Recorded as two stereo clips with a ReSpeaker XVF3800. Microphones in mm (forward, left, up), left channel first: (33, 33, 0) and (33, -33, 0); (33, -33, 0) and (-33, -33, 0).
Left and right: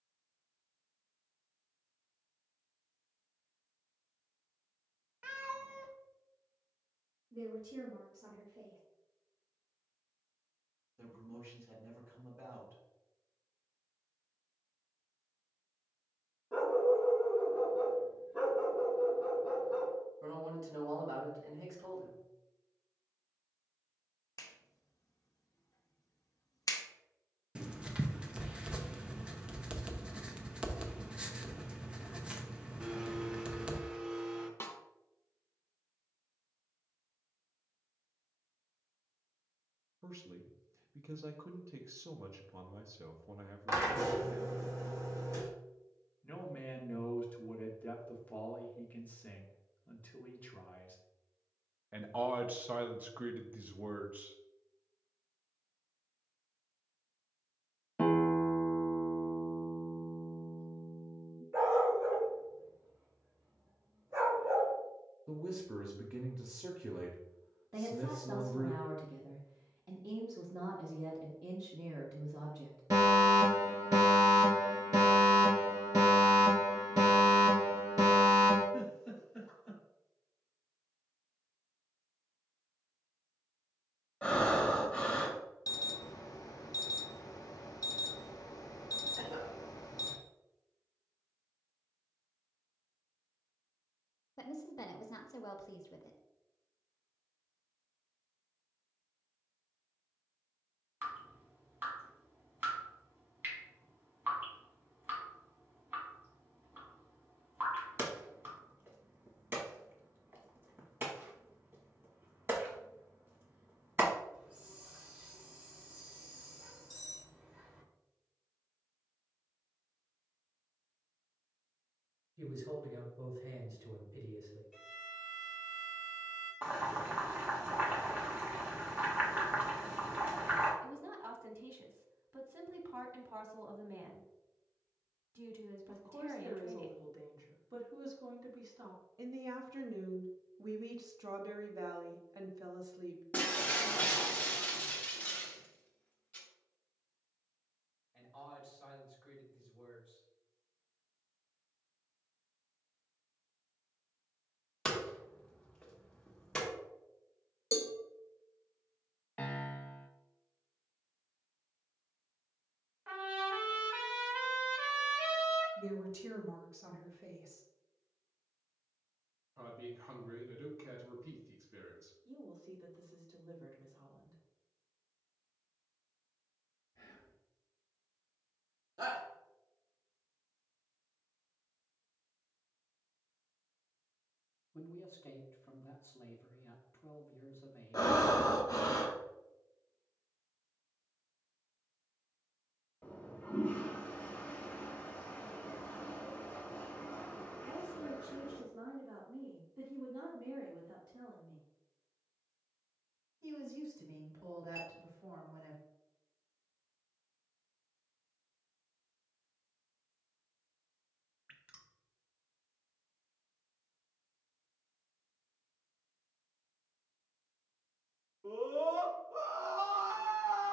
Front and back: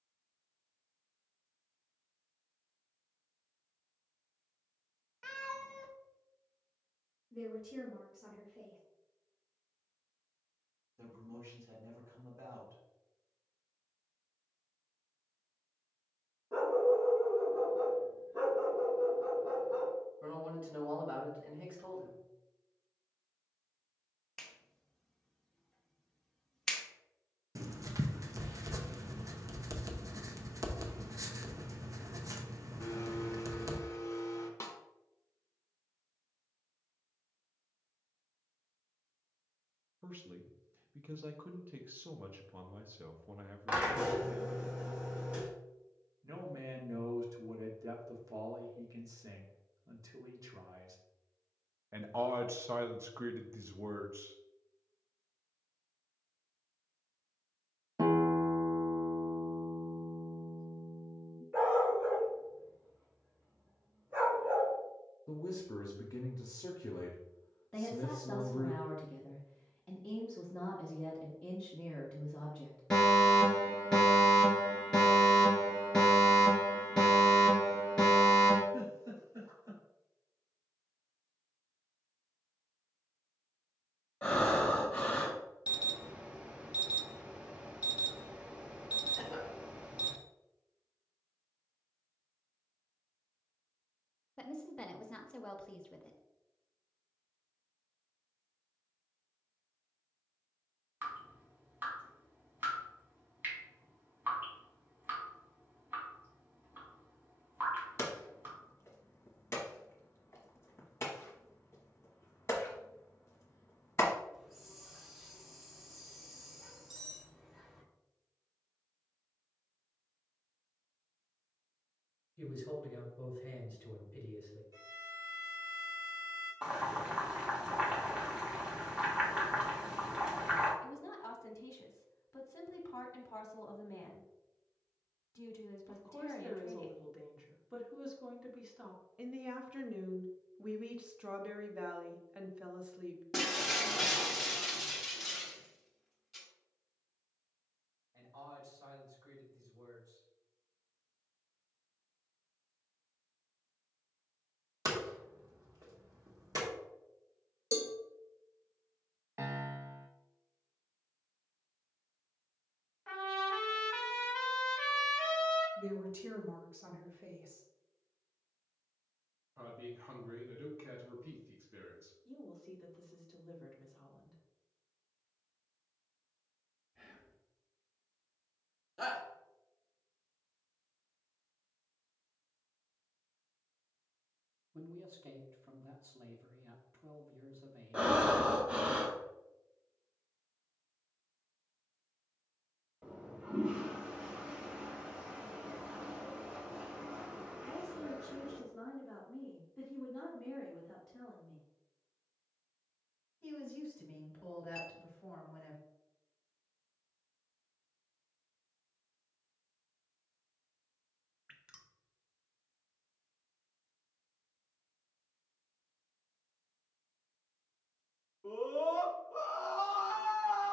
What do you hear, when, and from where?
5.2 s a cat meowing: 70° right, 0.7 m
7.3 s a woman speaking: 95° right, 1.2 m
11.0 s a man speaking: 135° right, 2 m
16.5 s a dog barking: 160° right, 1.3 m
20.2 s a man speaking: 115° right, 2 m
24.4 s a clap: 80° left, 0.6 m
27.6 s writing: 160° right, 0.6 m
32.8 s a blender: 20° right, 0.6 m
34.6 s a snare drum: 40° left, 0.5 m
40.0 s a man speaking: 120° right, 0.7 m
43.7 s a drill: 115° right, 1.4 m
46.2 s a man speaking: 155° left, 0.9 m
51.9 s a man speaking: 145° right, 0.6 m
58.0 s a guitar: 160° left, 0.6 m
61.5 s a dog barking: 120° right, 2 m
65.3 s a man speaking: 30° right, 0.7 m
67.7 s a woman speaking: 70° right, 0.9 m
72.9 s a fire alarm: 80° right, 2.0 m
78.7 s a giggle: straight behind, 2.0 m
84.2 s breathing: 35° left, 1.0 m
85.7 s an alarm: 115° left, 0.6 m
89.2 s a cough: 90° right, 2.5 m
94.4 s a woman speaking: 75° left, 0.7 m
101.0 s dripping: 130° right, 2.0 m
108.0 s hammering: 45° right, 1.3 m
114.3 s a hiss: 100° right, 1.0 m
116.9 s cutlery clinking: 95° right, 1.9 m
122.4 s a man speaking: 65° right, 1.9 m
124.7 s a violin: 165° right, 2.5 m
126.6 s boiling: 115° right, 1.2 m
130.8 s a woman speaking: 40° right, 1.1 m
135.9 s a woman speaking: 100° right, 1.2 m
139.2 s a woman speaking: 105° right, 0.8 m
143.3 s breaking glass: 90° left, 1.1 m
148.1 s a man speaking: 170° right, 2.5 m
154.8 s hammering: 170° left, 1.2 m
157.7 s a cowbell: 135° left, 0.6 m
159.4 s a piano: 150° left, 0.5 m
163.1 s a trumpet: 65° right, 1.5 m
165.8 s a woman speaking: 125° right, 1.7 m
169.6 s a man speaking: 125° right, 1.0 m
172.2 s a woman speaking: 85° right, 1.5 m
176.9 s whispering: 100° left, 1.0 m
179.0 s a shout: 90° right, 1.4 m
184.7 s a man speaking: 140° left, 0.8 m
187.9 s breathing: 110° left, 0.8 m
193.0 s a toilet flushing: 125° left, 0.8 m
197.6 s a woman speaking: 80° right, 1.3 m
203.4 s a woman speaking: 65° right, 2 m
204.8 s a clink: 80° right, 1.8 m
211.5 s dripping: 120° right, 0.5 m
218.4 s a scream: 55° right, 1.7 m